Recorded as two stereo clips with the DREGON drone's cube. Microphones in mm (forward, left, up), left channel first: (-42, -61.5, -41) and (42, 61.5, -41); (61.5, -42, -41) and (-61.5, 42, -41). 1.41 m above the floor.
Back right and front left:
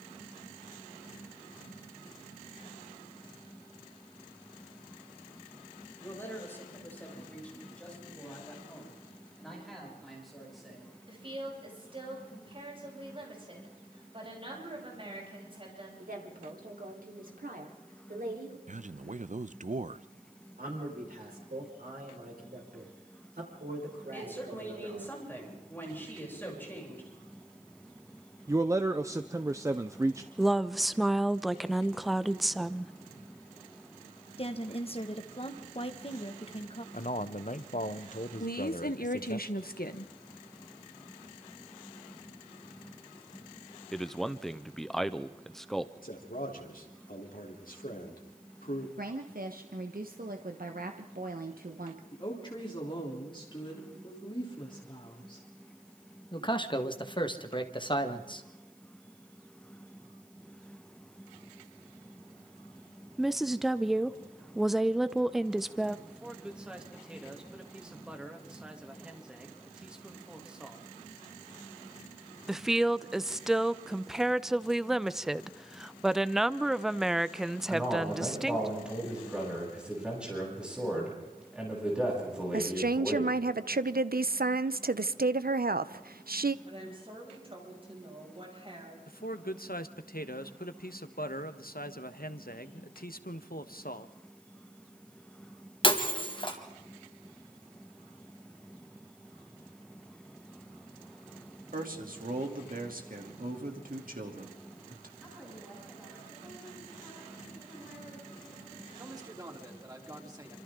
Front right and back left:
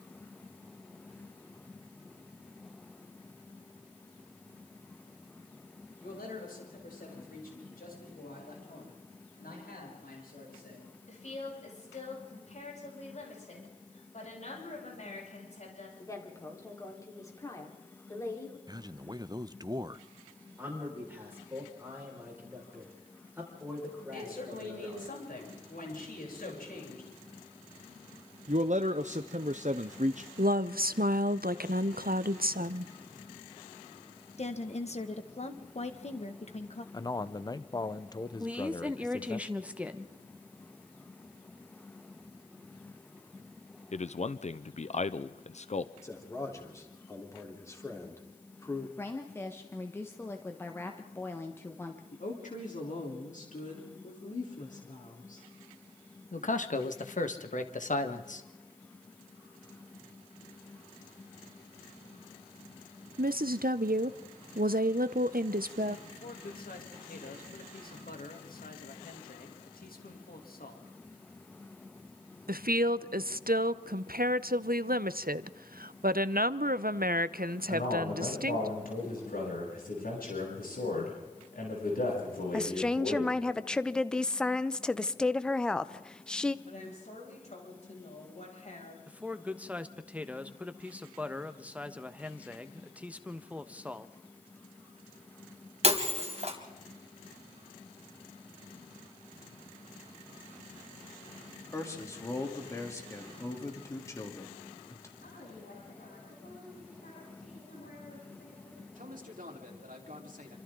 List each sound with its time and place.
6.0 s a man speaking: 50° right, 7 m; by 10.9 s 30° right, 11 m
11.1 s a woman speaking: 5° left, 8.5 m
16.0 s a woman speaking: 35° left, 4 m
18.7 s a man speaking: 85° left, 0.7 m
20.6 s a man speaking: 70° left, 5 m
24.1 s a woman speaking: 50° right, 7.5 m
28.5 s a man speaking: 125° left, 0.7 m
30.4 s a woman speaking: 145° left, 0.6 m
34.4 s a woman speaking: 75° right, 1.6 m
36.9 s a man speaking: 95° right, 0.8 m
38.4 s a woman speaking: 135° right, 1.1 m
43.9 s a man speaking: 35° right, 0.6 m
46.0 s a man speaking: 105° right, 3.5 m
49.0 s a woman speaking: 40° left, 1.2 m
52.1 s a woman speaking: 65° right, 3.5 m
56.3 s a man speaking: 65° right, 1.5 m
63.2 s a woman speaking: 145° left, 0.6 m
66.1 s a man speaking: 30° right, 2.5 m
72.5 s a woman speaking: 145° left, 0.6 m
77.7 s a man speaking: 30° right, 9.5 m
82.5 s a woman speaking: 50° left, 0.7 m
86.7 s a woman speaking: 5° left, 6.5 m
89.1 s a man speaking: 135° right, 1.2 m
95.8 s breaking glass: 175° right, 2.5 m
101.7 s a man speaking: 35° left, 3 m
105.2 s a woman speaking: 30° right, 9 m
108.9 s a man speaking: 120° left, 4 m